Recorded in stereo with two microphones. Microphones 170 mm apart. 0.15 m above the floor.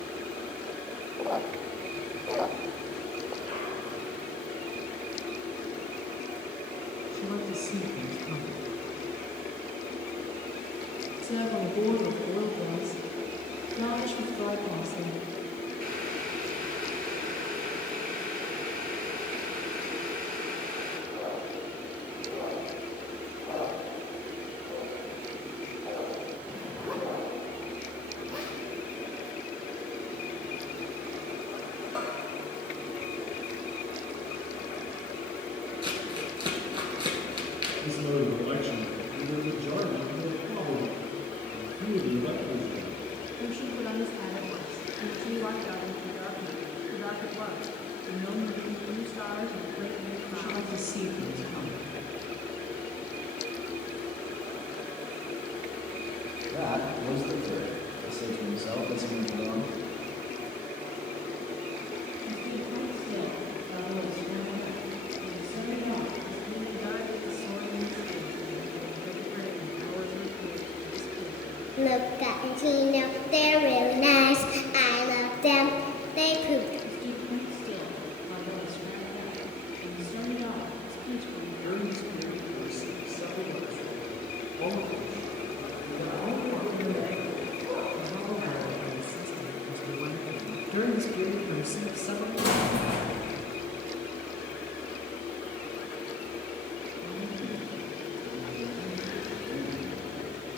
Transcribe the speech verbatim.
She went to sleep and come. Serve on board with oil bells, garnish with fried parsley. This mode of election, and the majority will probably few of the electors. Who should put on his hat at once, and see watch out into the dark night, the dark it was, and no moon, blue stars, and great new clouds to see who is coming. That was the third, I said to himself as he went along. Look at Tina, they're really nice. I love them. They poop. Keep them still. My boy swam back. And the sun died. His kids were very scared for several months. All of them. During this period, we received several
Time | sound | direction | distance
1.2 | a squeak | 5° right (ahead or behind) | 0.7 m
3.5 | a clunk | 40° right (ahead or behind) | 4 m
7.1 | a woman speaking | 20° left (ahead or behind) | 1.4 m
11.2 | a woman speaking | 35° left (ahead or behind) | 1.6 m
15.8 | boiling | 55° right (ahead or behind) | 1.7 m
21.1 | a squeak | 10° left (ahead or behind) | 3.5 m
26.4 | a zipper | 5° right (ahead or behind) | 2.5 m
31.9 | a bell | 5° right (ahead or behind) | 3 m
35.8 | crumpling | 25° right (ahead or behind) | 1.8 m
37.8 | a man speaking | 35° right (ahead or behind) | 1.8 m
43.4 | a woman speaking | 5° left (ahead or behind) | 1.6 m
50.3 | a woman speaking | 35° left (ahead or behind) | 2.0 m
56.5 | a man speaking | 25° right (ahead or behind) | 3.5 m
62.3 | a woman speaking | 50° right (ahead or behind) | 3.5 m
66.5 | a woman speaking | 15° left (ahead or behind) | 1.4 m
71.8 | singing | 40° left (ahead or behind) | 0.8 m
76.8 | a woman speaking | 40° left (ahead or behind) | 2 m
81.6 | a man speaking | 60° left (ahead or behind) | 3 m
86.0 | a man speaking | 35° right (ahead or behind) | 2.5 m
87.9 | a woman speaking | 10° right (ahead or behind) | 1.3 m
90.7 | a man speaking | 40° left (ahead or behind) | 1.4 m
92.4 | an explosion | 75° right (ahead or behind) | 3.5 m
97.0 | a man speaking | 55° right (ahead or behind) | 3 m